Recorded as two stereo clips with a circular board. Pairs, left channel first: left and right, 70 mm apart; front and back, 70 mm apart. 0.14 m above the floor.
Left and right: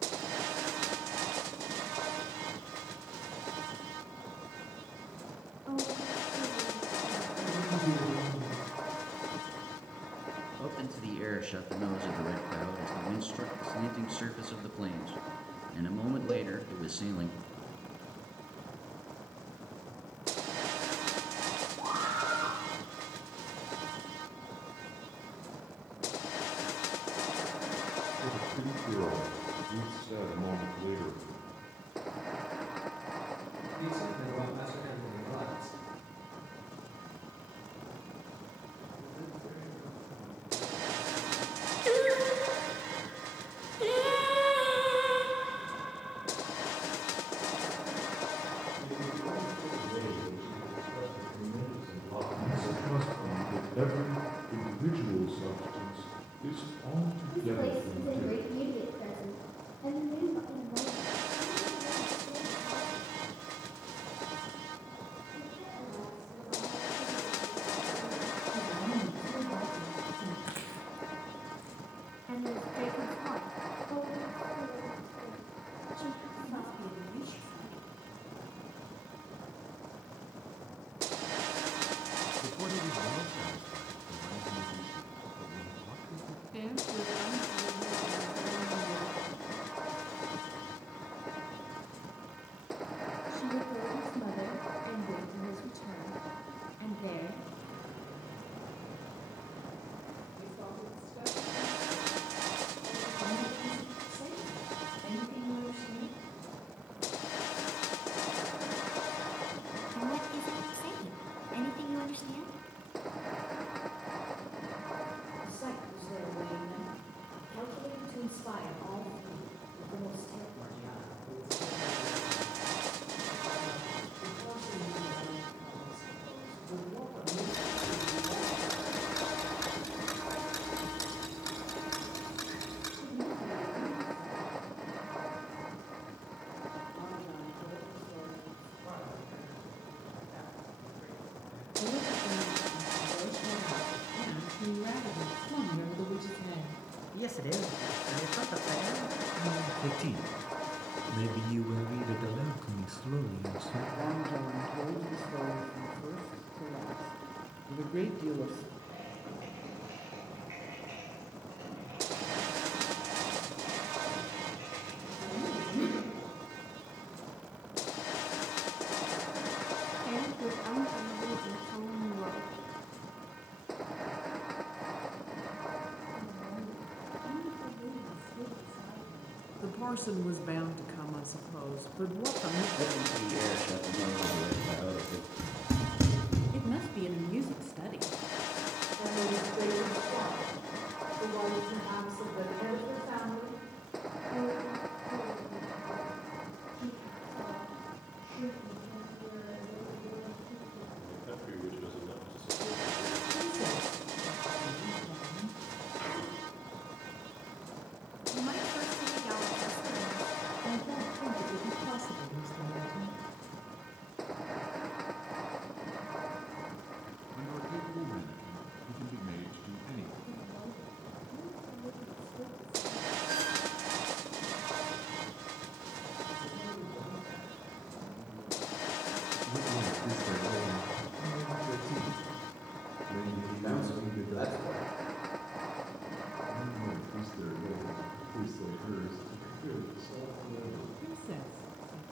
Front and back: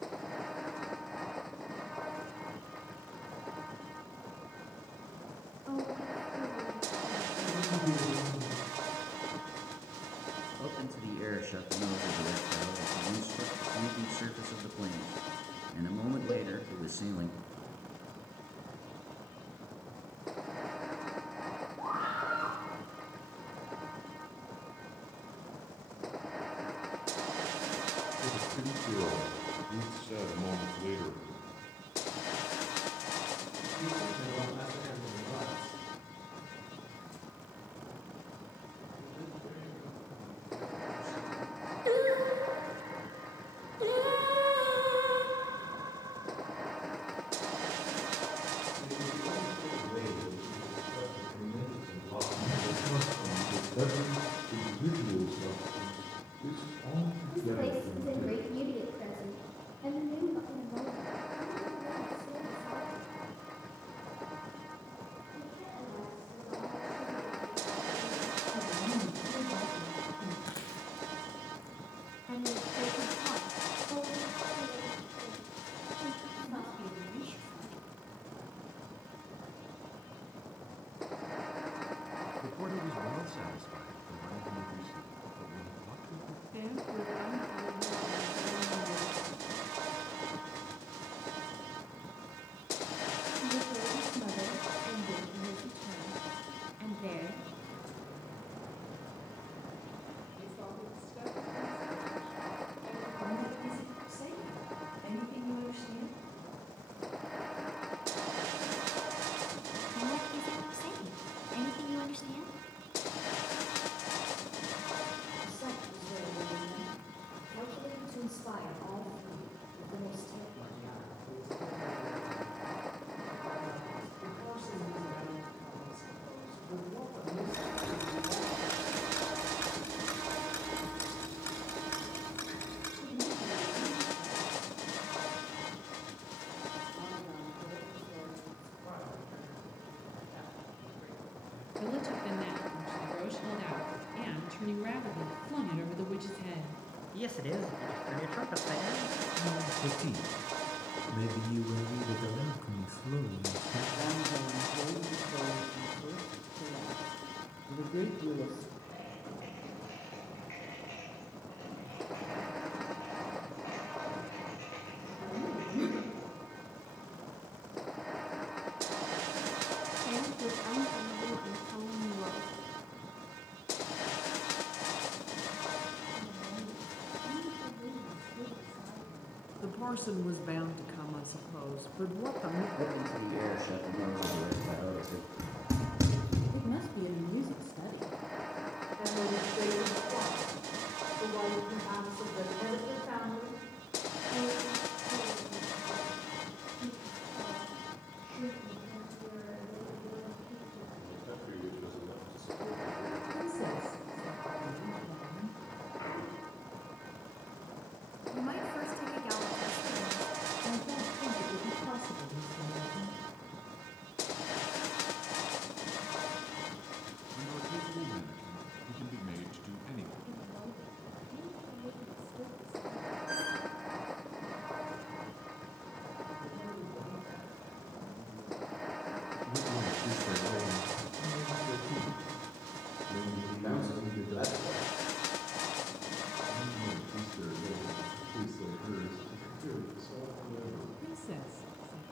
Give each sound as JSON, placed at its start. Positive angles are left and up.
{"t": 5.7, "sound": "a woman speaking", "azimuth_deg": -105, "distance_m": 2.0}
{"t": 7.3, "sound": "a man speaking", "azimuth_deg": -105, "distance_m": 7.0}
{"t": 10.6, "sound": "a man speaking", "azimuth_deg": -160, "distance_m": 1.4}
{"t": 16.3, "sound": "a cowbell", "azimuth_deg": -10, "distance_m": 1.6}
{"t": 21.8, "sound": "a scream", "azimuth_deg": -70, "distance_m": 9.0}
{"t": 28.2, "sound": "a man speaking", "azimuth_deg": -85, "distance_m": 2.5}
{"t": 33.7, "sound": "a man speaking", "azimuth_deg": -55, "distance_m": 9.0}
{"t": 39.0, "sound": "a man speaking", "azimuth_deg": -40, "distance_m": 9.5}
{"t": 41.9, "sound": "singing", "azimuth_deg": -175, "distance_m": 0.7}
{"t": 48.8, "sound": "a man speaking", "azimuth_deg": -55, "distance_m": 10.0}
{"t": 52.4, "sound": "a man speaking", "azimuth_deg": -10, "distance_m": 3.5}
{"t": 57.3, "sound": "a woman speaking", "azimuth_deg": 65, "distance_m": 4.0}
{"t": 60.5, "sound": "a woman speaking", "azimuth_deg": -90, "distance_m": 8.0}
{"t": 65.3, "sound": "a woman speaking", "azimuth_deg": -90, "distance_m": 6.0}
{"t": 68.5, "sound": "a woman speaking", "azimuth_deg": 30, "distance_m": 4.0}
{"t": 70.5, "sound": "chewing", "azimuth_deg": -30, "distance_m": 1.9}
{"t": 72.3, "sound": "a woman speaking", "azimuth_deg": -55, "distance_m": 1.3}
{"t": 73.9, "sound": "a woman speaking", "azimuth_deg": 105, "distance_m": 4.0}
{"t": 76.4, "sound": "a woman speaking", "azimuth_deg": -75, "distance_m": 1.9}
{"t": 82.4, "sound": "a man speaking", "azimuth_deg": -130, "distance_m": 1.1}
{"t": 86.5, "sound": "a woman speaking", "azimuth_deg": 180, "distance_m": 1.8}
{"t": 93.3, "sound": "a woman speaking", "azimuth_deg": 115, "distance_m": 2.5}
{"t": 97.6, "sound": "footsteps", "azimuth_deg": -35, "distance_m": 7.0}
{"t": 100.4, "sound": "a woman speaking", "azimuth_deg": -85, "distance_m": 4.0}
{"t": 103.2, "sound": "a woman speaking", "azimuth_deg": -40, "distance_m": 10.0}
{"t": 110.0, "sound": "a woman speaking", "azimuth_deg": 55, "distance_m": 1.3}
{"t": 115.4, "sound": "a woman speaking", "azimuth_deg": 20, "distance_m": 6.0}
{"t": 120.5, "sound": "a man speaking", "azimuth_deg": -30, "distance_m": 4.0}
{"t": 124.2, "sound": "a woman speaking", "azimuth_deg": -75, "distance_m": 6.0}
{"t": 127.5, "sound": "ticking", "azimuth_deg": 55, "distance_m": 7.0}
{"t": 133.0, "sound": "a woman speaking", "azimuth_deg": -70, "distance_m": 7.0}
{"t": 136.9, "sound": "a man speaking", "azimuth_deg": 85, "distance_m": 4.5}
{"t": 138.6, "sound": "a man speaking", "azimuth_deg": -20, "distance_m": 7.5}
{"t": 141.8, "sound": "a woman speaking", "azimuth_deg": 80, "distance_m": 3.0}
{"t": 147.1, "sound": "a man speaking", "azimuth_deg": 70, "distance_m": 1.4}
{"t": 149.4, "sound": "a man speaking", "azimuth_deg": -15, "distance_m": 1.5}
{"t": 154.0, "sound": "a man speaking", "azimuth_deg": -10, "distance_m": 2.5}
{"t": 158.8, "sound": "typing on a keyboard", "azimuth_deg": -50, "distance_m": 8.0}
{"t": 165.2, "sound": "laughter", "azimuth_deg": 130, "distance_m": 1.5}
{"t": 170.1, "sound": "a woman speaking", "azimuth_deg": -145, "distance_m": 1.1}
{"t": 176.2, "sound": "a woman speaking", "azimuth_deg": -140, "distance_m": 3.5}
{"t": 179.6, "sound": "a woman speaking", "azimuth_deg": 50, "distance_m": 1.2}
{"t": 182.8, "sound": "a man speaking", "azimuth_deg": -155, "distance_m": 3.0}
{"t": 184.2, "sound": "tape being pulled", "azimuth_deg": -140, "distance_m": 3.5}
{"t": 186.5, "sound": "a woman speaking", "azimuth_deg": -5, "distance_m": 2.5}
{"t": 189.0, "sound": "a woman speaking", "azimuth_deg": -105, "distance_m": 7.0}
{"t": 194.3, "sound": "a woman speaking", "azimuth_deg": -75, "distance_m": 8.0}
{"t": 201.0, "sound": "a man speaking", "azimuth_deg": 20, "distance_m": 4.0}
{"t": 203.3, "sound": "a woman speaking", "azimuth_deg": 20, "distance_m": 4.0}
{"t": 206.0, "sound": "a clunk", "azimuth_deg": 25, "distance_m": 1.7}
{"t": 208.3, "sound": "a woman speaking", "azimuth_deg": -40, "distance_m": 1.6}
{"t": 210.6, "sound": "a woman speaking", "azimuth_deg": 65, "distance_m": 2.0}
{"t": 217.3, "sound": "a man speaking", "azimuth_deg": -85, "distance_m": 1.4}
{"t": 220.3, "sound": "a woman speaking", "azimuth_deg": 100, "distance_m": 3.5}
{"t": 223.3, "sound": "a squeak", "azimuth_deg": -100, "distance_m": 5.5}
{"t": 226.4, "sound": "a man speaking", "azimuth_deg": -80, "distance_m": 9.5}
{"t": 229.3, "sound": "a man speaking", "azimuth_deg": -90, "distance_m": 2.0}
{"t": 231.2, "sound": "a man speaking", "azimuth_deg": 45, "distance_m": 6.5}
{"t": 233.4, "sound": "a man speaking", "azimuth_deg": 45, "distance_m": 7.0}
{"t": 236.4, "sound": "a man speaking", "azimuth_deg": -85, "distance_m": 5.0}
{"t": 241.0, "sound": "a woman speaking", "azimuth_deg": -100, "distance_m": 1.0}